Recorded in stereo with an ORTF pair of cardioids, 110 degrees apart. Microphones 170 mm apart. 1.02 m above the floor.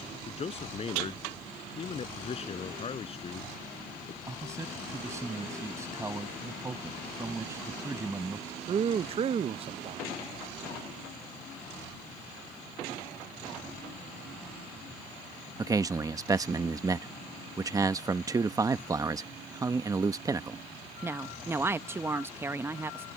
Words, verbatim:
Joseph Maynard, human position on Harley Street. Opposite to the scene seats towered the pulpit from which the clergyman looked. True, true, sometimes. Occasionally a specimen is met, which has from two to five flowers hung in a loose pinnacle. Now, now I have two arms, Perry, and I have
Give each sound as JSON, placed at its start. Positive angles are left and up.
{"t": 0.3, "sound": "a man speaking", "azimuth_deg": 35}
{"t": 4.3, "sound": "a man speaking", "azimuth_deg": -20}
{"t": 8.7, "sound": "a man speaking", "azimuth_deg": -35}
{"t": 15.6, "sound": "a man speaking", "azimuth_deg": -20}
{"t": 21.0, "sound": "a woman speaking", "azimuth_deg": -15}